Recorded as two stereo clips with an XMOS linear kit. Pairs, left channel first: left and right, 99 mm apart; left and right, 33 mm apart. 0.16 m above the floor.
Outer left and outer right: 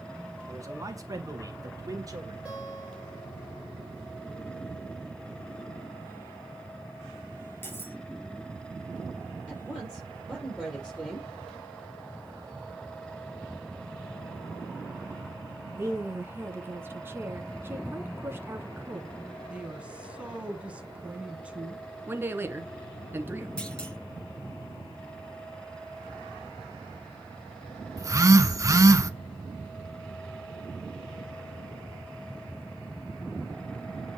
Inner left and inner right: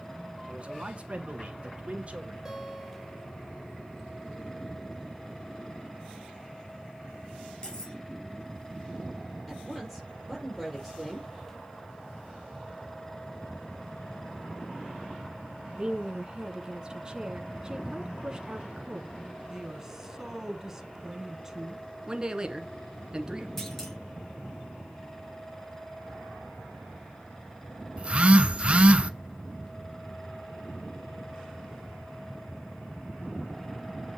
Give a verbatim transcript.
There is a widespread belief that twin children At once, Button-Bright exclaimed, leaning her head against her chair, she at once pushed out her coat. They are so disappointing, too. One day later, in three hours.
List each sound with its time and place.
0.5 s a man speaking: 35° right (ahead or behind), 1.9 m
2.5 s a guitar: 10° right (ahead or behind), 2.5 m
7.6 s cutlery clinking: 20° left (ahead or behind), 2.5 m
9.5 s a woman speaking: 10° left (ahead or behind), 5 m
15.8 s a woman speaking: 25° right (ahead or behind), 1.6 m
19.5 s a woman speaking: 15° right (ahead or behind), 1.4 m
22.1 s a man speaking: 20° right (ahead or behind), 1.5 m
23.6 s a clunk: 10° left (ahead or behind), 2 m
28.0 s a phone buzzing: 35° right (ahead or behind), 0.7 m